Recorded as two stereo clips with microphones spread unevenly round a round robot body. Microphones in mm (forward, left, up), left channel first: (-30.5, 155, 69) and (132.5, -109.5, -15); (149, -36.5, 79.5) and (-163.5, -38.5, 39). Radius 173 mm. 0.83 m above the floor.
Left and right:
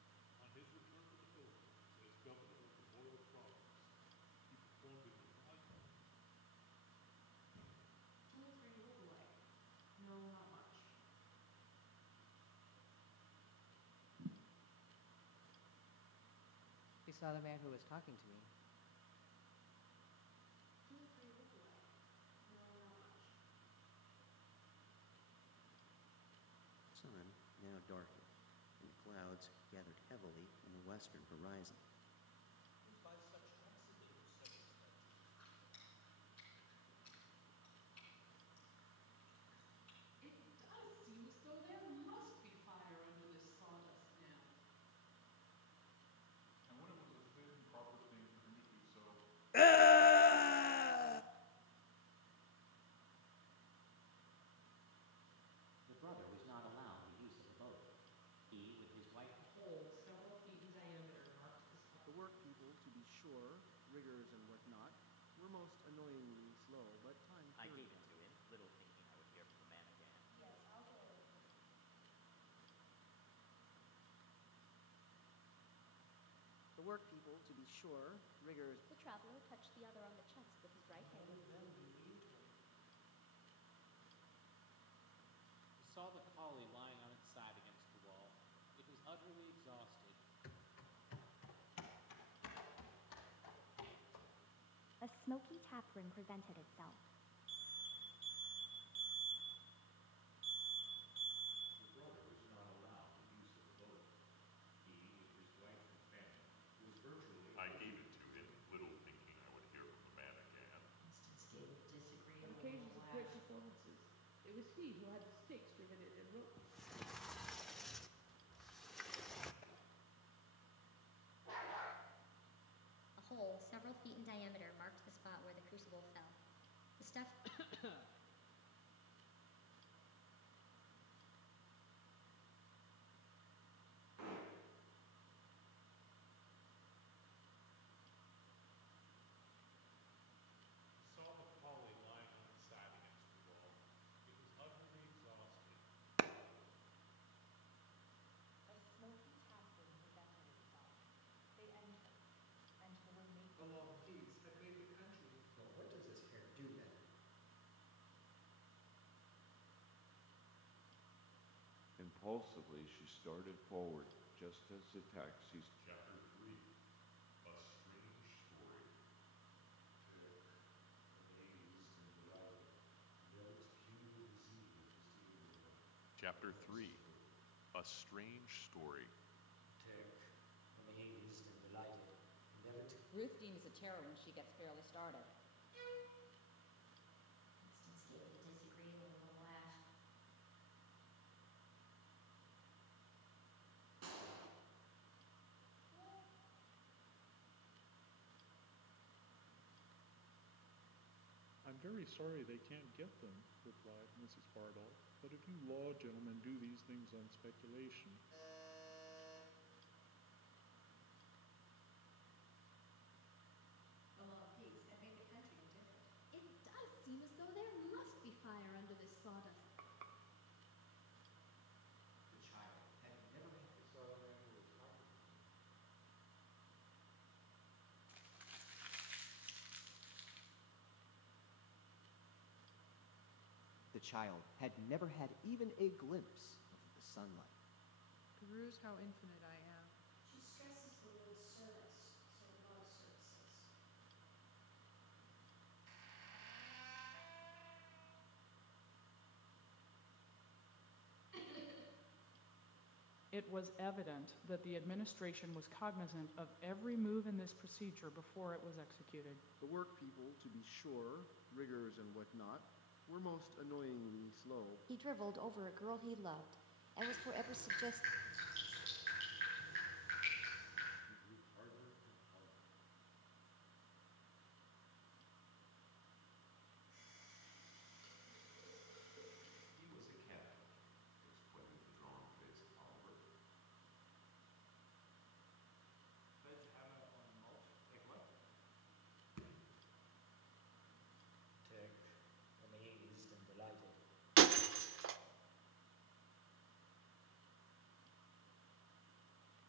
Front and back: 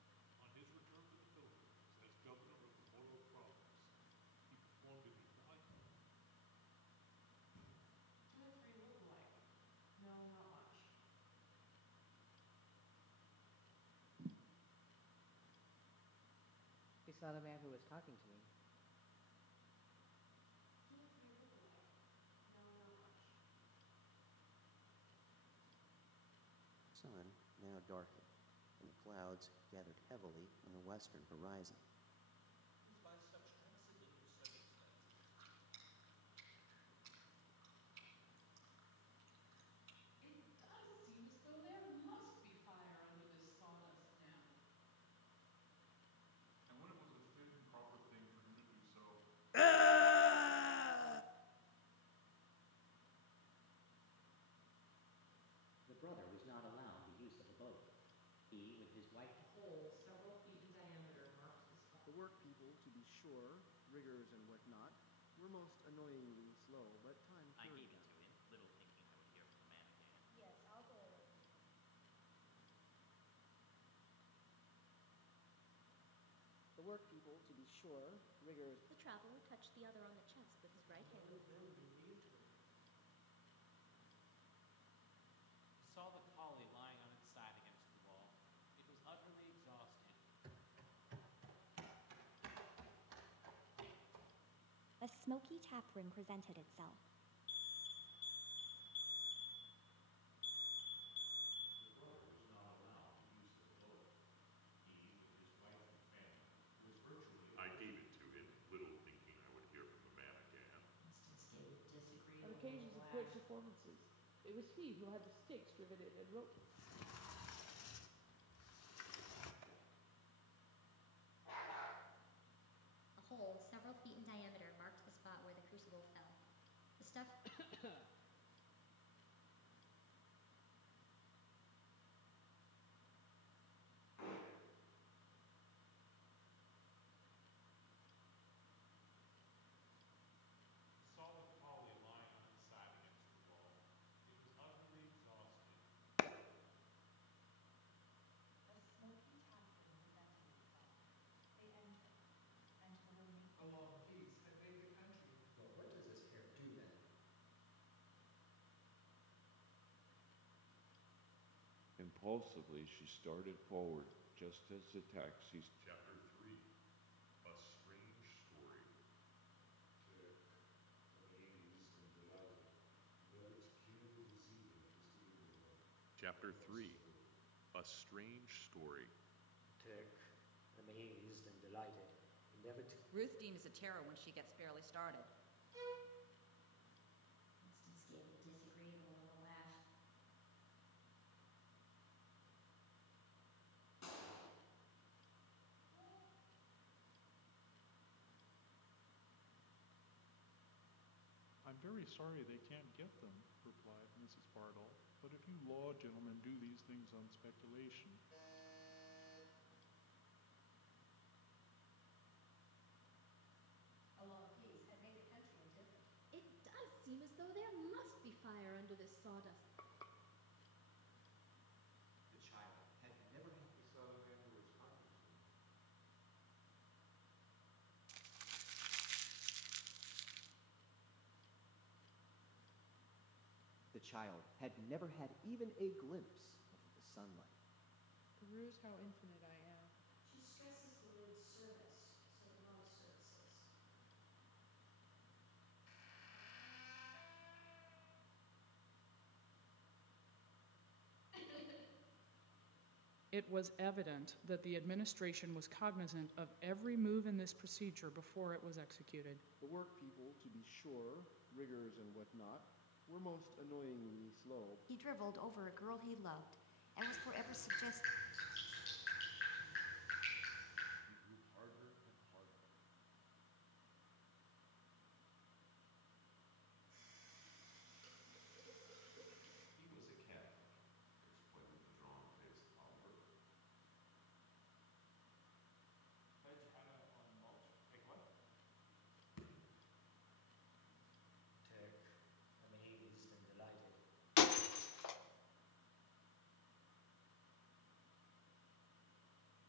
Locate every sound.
0.4 s a man speaking: 170° right, 2.5 m
5.7 s a thud: 40° right, 8 m
8.3 s a woman speaking: 10° right, 7 m
14.2 s a thud: 110° right, 1.3 m
17.1 s a man speaking: 90° left, 0.5 m
20.9 s a woman speaking: straight ahead, 9.5 m
26.9 s a man speaking: 150° left, 0.7 m
32.8 s a man speaking: 160° left, 4 m
34.4 s chewing: 155° right, 3 m
40.2 s a woman speaking: straight ahead, 7.5 m
46.7 s a man speaking: 150° right, 4 m
49.5 s a shout: 55° left, 0.7 m
55.9 s a man speaking: 60° right, 1.6 m
59.4 s a woman speaking: 50° right, 9.5 m
62.1 s a man speaking: 50° right, 0.7 m
67.6 s a man speaking: 30° left, 1.5 m
70.3 s a woman speaking: 85° right, 4 m
76.8 s a man speaking: 75° left, 0.7 m
78.9 s a woman speaking: 135° right, 1.2 m
80.8 s a woman speaking: 135° left, 2.5 m
85.8 s a man speaking: 10° left, 1.8 m
90.4 s running footsteps: 100° left, 1.0 m; by 94.3 s 145° left, 3 m
95.0 s a woman speaking: 135° right, 0.6 m
97.5 s an alarm: 45° right, 4 m
101.8 s a man speaking: 10° right, 9.5 m
107.5 s a man speaking: 135° left, 2.5 m
111.0 s a woman speaking: 30° right, 5.5 m
112.4 s a woman speaking: 110° right, 1.0 m
116.6 s a sliding door: 40° left, 0.7 m
119.6 s a clap: 165° right, 4 m
121.5 s a dog barking: 10° right, 7 m
123.2 s a woman speaking: 60° left, 1.7 m
127.4 s a cough: 65° left, 0.7 m
134.2 s hammering: 30° right, 5.5 m
141.0 s a man speaking: 5° right, 4 m
146.2 s a clap: 30° right, 0.6 m
148.7 s a woman speaking: 25° left, 3.5 m
153.6 s a woman speaking: 10° left, 7.5 m
155.6 s a man speaking: 10° right, 4.5 m
162.0 s a man speaking: 130° right, 0.6 m
165.8 s a man speaking: 125° right, 3.5 m
169.9 s a man speaking: 60° right, 9.5 m
176.2 s a man speaking: 140° left, 0.5 m
179.7 s a man speaking: 85° right, 2.5 m
183.1 s a woman speaking: 155° right, 1.0 m
185.7 s a violin: 105° right, 1.7 m
187.6 s a woman speaking: 55° right, 7 m
194.0 s a gunshot: 35° right, 3 m
195.9 s a child speaking: 10° left, 3.5 m
201.6 s a man speaking: 10° right, 0.9 m
208.3 s a buzzer: 65° right, 9.5 m
214.2 s a woman speaking: 5° left, 7 m
216.3 s a woman speaking: 170° left, 1.1 m
219.8 s frying: 80° right, 1.2 m
222.3 s a man speaking: 125° right, 5 m
223.8 s a man speaking: 140° right, 2.5 m
228.1 s crumpling: 145° right, 0.8 m
233.9 s a man speaking: 95° left, 0.5 m
238.4 s a woman speaking: 70° left, 0.9 m
240.2 s a woman speaking: 40° right, 4 m
245.9 s a squeak: 25° right, 1.1 m
251.3 s laughter: 5° right, 7 m
253.3 s a woman speaking: 140° right, 0.6 m
259.6 s a man speaking: 70° left, 0.7 m
264.9 s a woman speaking: 5° right, 1.0 m
267.0 s dripping: 50° right, 9 m
271.1 s a man speaking: straight behind, 2 m
276.9 s a running tap: 115° right, 6.5 m
279.8 s a man speaking: 30° right, 5.5 m
286.4 s hammering: 20° right, 3 m
291.5 s a man speaking: 10° left, 3.5 m
294.4 s breaking glass: straight ahead, 0.6 m